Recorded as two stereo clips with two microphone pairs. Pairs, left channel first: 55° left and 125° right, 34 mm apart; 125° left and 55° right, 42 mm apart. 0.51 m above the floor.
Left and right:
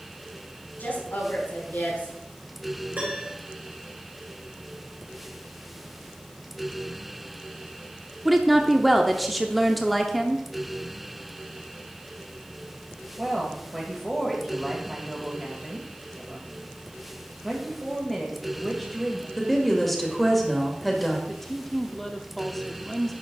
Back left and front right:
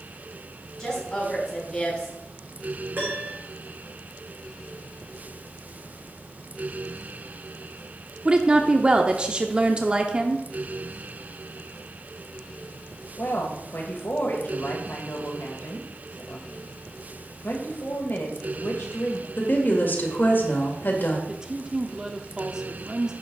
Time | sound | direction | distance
0.8 | a woman speaking | 50° left | 4.5 m
3.0 | a piano | 90° right | 5.5 m
8.2 | a woman speaking | 30° right | 0.8 m
13.2 | a woman speaking | 145° left | 1.7 m
19.4 | a woman speaking | 145° left | 2.0 m
21.3 | a woman speaking | 10° right | 0.8 m